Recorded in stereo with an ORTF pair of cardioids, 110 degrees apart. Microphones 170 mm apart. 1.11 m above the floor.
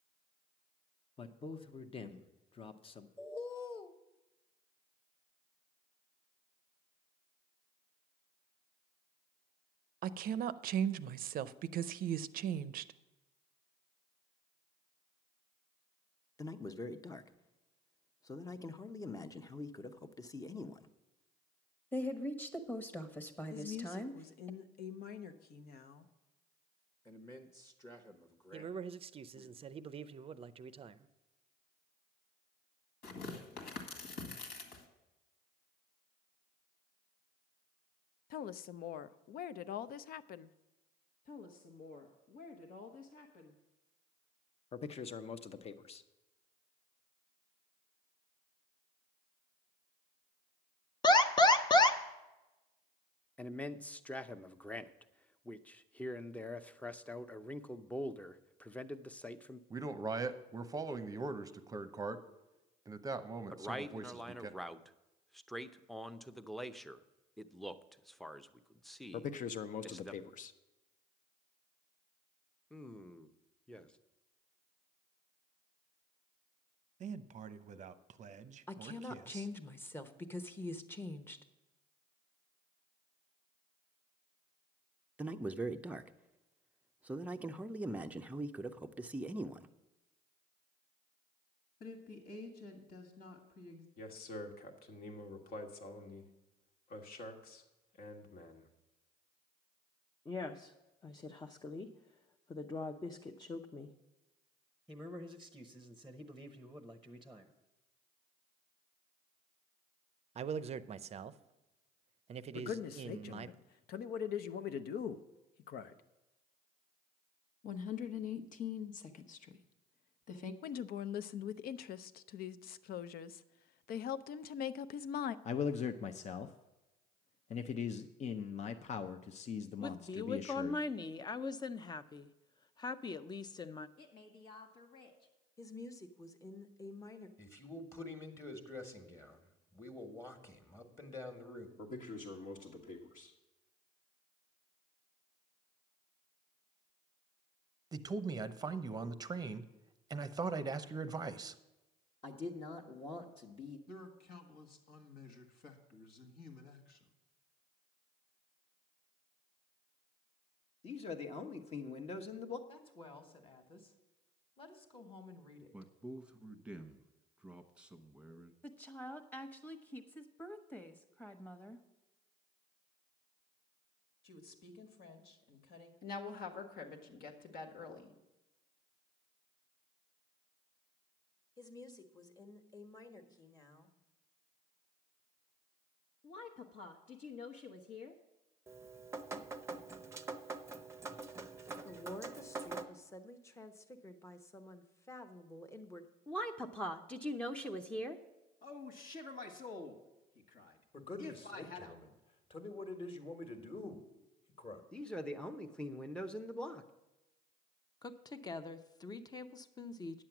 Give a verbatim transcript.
But both were dim, dropped some. I cannot change myself because he is changed. The night was very dark, so that I can hardly imagine how he could have hoped to see anyone. They had reached the post office by His this music time. Was in a minor key now. An immense stratum of gray. He murmured his excuses and said he believed he would like to retire. Tell us some more. Where did all this happen? Tell us some more. Where did all this happen? Her pictures are in most of the papers. An immense stratum of granite, which here and there thrust out a wrinkled boulder, prevented the sight from... We don't riot. We're following the orders, declared Cart. And at that moment... But right in our line of route, straight on to the glacier, it looked, as far as we could see... Her pictures are in most of the papers. Hmm, yes. They had parted without pledge I or cannot kiss. change myself because he is changed. The night was very dark, so that I can hardly imagine how he could have hoped to see anyone. But if the agent does not pre-exist... Yes, sir, Captain Nemo replied solemnly. Of sharks and men. Yes, I said huskily, for the dry biscuit choked me. He murmured his excuses and said he believed he would like to retire. I will exert myself, and if it For is goodness in sake, my... Tell me what it is you want me to do, he cried. one hundred eighteen Second Street. The fake Winterbourne listened with interest to these disclosures. They helped him to make up his mind. I will exert myself, and if it is in my power to seize the monster, be assured. With Buick on my knee, I was then happy. Happy at least in my... It made the author rich. His music was in a minor... If you will put him into his dressing gown, we will walk him up and down the room. Her pictures are in most of the papers. They told me I'd find you on the train, and I thought I'd ask your advice. I did not want to be... There are countless unmeasured factors in human action. These are the only clean windows in the book. That's well, said Athos. Let us go home and read it. But both were dim, dropped somewhere in... The child actually keeps his birthdays, cried Mother. She would speak in French and cutting... And now we'll have our cribbage and get to bed early. His music was in a minor key now. Why, Papa? Did you know she was here? The war of the street was suddenly transfigured by some unfathomable inward... Why, Papa? Did you know she was here? Oh, shiver my soul, he cried. For goodness sake, Calvin, tell me what it is you want me to do, he cried. These are the only clean windows in the block. Cook together three tablespoons each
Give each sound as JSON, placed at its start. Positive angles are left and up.
{"t": 1.2, "sound": "a man speaking", "azimuth_deg": 35, "distance_m": 0.8}
{"t": 3.2, "sound": "a bird", "azimuth_deg": 30, "distance_m": 1.5}
{"t": 10.0, "sound": "a woman speaking", "azimuth_deg": -60, "distance_m": 0.6}
{"t": 16.4, "sound": "a man speaking", "azimuth_deg": 20, "distance_m": 0.7}
{"t": 21.9, "sound": "a woman speaking", "azimuth_deg": 10, "distance_m": 1.2}
{"t": 23.5, "sound": "a woman speaking", "azimuth_deg": 65, "distance_m": 1.0}
{"t": 27.1, "sound": "a man speaking", "azimuth_deg": 15, "distance_m": 1.0}
{"t": 28.5, "sound": "a man speaking", "azimuth_deg": -35, "distance_m": 0.5}
{"t": 33.0, "sound": "tearing paper", "azimuth_deg": 70, "distance_m": 2.0}
{"t": 38.3, "sound": "a woman speaking", "azimuth_deg": 60, "distance_m": 0.5}
{"t": 41.2, "sound": "a woman speaking", "azimuth_deg": 60, "distance_m": 1.1}
{"t": 44.7, "sound": "a man speaking", "azimuth_deg": 40, "distance_m": 0.8}
{"t": 51.0, "sound": "an alarm", "azimuth_deg": 25, "distance_m": 0.8}
{"t": 53.4, "sound": "a man speaking", "azimuth_deg": 10, "distance_m": 0.6}
{"t": 59.7, "sound": "a man speaking", "azimuth_deg": -20, "distance_m": 0.8}
{"t": 63.5, "sound": "a man speaking", "azimuth_deg": 0, "distance_m": 0.6}
{"t": 69.1, "sound": "a man speaking", "azimuth_deg": 50, "distance_m": 0.7}
{"t": 72.7, "sound": "a man speaking", "azimuth_deg": 5, "distance_m": 0.7}
{"t": 77.0, "sound": "a man speaking", "azimuth_deg": -45, "distance_m": 0.7}
{"t": 78.7, "sound": "a woman speaking", "azimuth_deg": 15, "distance_m": 0.9}
{"t": 85.2, "sound": "a man speaking", "azimuth_deg": -10, "distance_m": 0.5}
{"t": 91.8, "sound": "a woman speaking", "azimuth_deg": 70, "distance_m": 1.9}
{"t": 94.0, "sound": "a man speaking", "azimuth_deg": 60, "distance_m": 1.5}
{"t": 100.2, "sound": "a woman speaking", "azimuth_deg": 25, "distance_m": 0.7}
{"t": 104.9, "sound": "a man speaking", "azimuth_deg": 0, "distance_m": 0.9}
{"t": 110.3, "sound": "a man speaking", "azimuth_deg": -40, "distance_m": 0.6}
{"t": 112.5, "sound": "a man speaking", "azimuth_deg": 70, "distance_m": 0.7}
{"t": 117.6, "sound": "a woman speaking", "azimuth_deg": 50, "distance_m": 1.0}
{"t": 120.6, "sound": "a woman speaking", "azimuth_deg": 60, "distance_m": 0.5}
{"t": 125.5, "sound": "a man speaking", "azimuth_deg": 45, "distance_m": 0.6}
{"t": 129.8, "sound": "a woman speaking", "azimuth_deg": 25, "distance_m": 0.6}
{"t": 134.0, "sound": "a woman speaking", "azimuth_deg": 70, "distance_m": 1.9}
{"t": 135.6, "sound": "a woman speaking", "azimuth_deg": 20, "distance_m": 0.9}
{"t": 137.4, "sound": "a man speaking", "azimuth_deg": 15, "distance_m": 1.4}
{"t": 141.8, "sound": "a man speaking", "azimuth_deg": 65, "distance_m": 1.5}
{"t": 147.9, "sound": "a man speaking", "azimuth_deg": -25, "distance_m": 0.7}
{"t": 152.2, "sound": "a man speaking", "azimuth_deg": 35, "distance_m": 1.1}
{"t": 153.9, "sound": "a man speaking", "azimuth_deg": 65, "distance_m": 1.9}
{"t": 160.8, "sound": "a man speaking", "azimuth_deg": 40, "distance_m": 1.1}
{"t": 162.7, "sound": "a woman speaking", "azimuth_deg": 35, "distance_m": 1.6}
{"t": 165.7, "sound": "a man speaking", "azimuth_deg": -5, "distance_m": 1.1}
{"t": 168.6, "sound": "a woman speaking", "azimuth_deg": 10, "distance_m": 1.2}
{"t": 174.2, "sound": "a woman speaking", "azimuth_deg": 70, "distance_m": 1.8}
{"t": 176.0, "sound": "a woman speaking", "azimuth_deg": 65, "distance_m": 1.6}
{"t": 181.6, "sound": "a woman speaking", "azimuth_deg": 20, "distance_m": 1.4}
{"t": 186.2, "sound": "a woman speaking", "azimuth_deg": 50, "distance_m": 1.1}
{"t": 188.7, "sound": "dripping", "azimuth_deg": -15, "distance_m": 0.7}
{"t": 191.8, "sound": "a woman speaking", "azimuth_deg": 15, "distance_m": 0.9}
{"t": 196.3, "sound": "a woman speaking", "azimuth_deg": 5, "distance_m": 0.6}
{"t": 198.6, "sound": "a man speaking", "azimuth_deg": 55, "distance_m": 1.7}
{"t": 200.9, "sound": "a man speaking", "azimuth_deg": 30, "distance_m": 1.5}
{"t": 204.9, "sound": "a man speaking", "azimuth_deg": 5, "distance_m": 0.7}
{"t": 208.0, "sound": "a woman speaking", "azimuth_deg": 25, "distance_m": 0.8}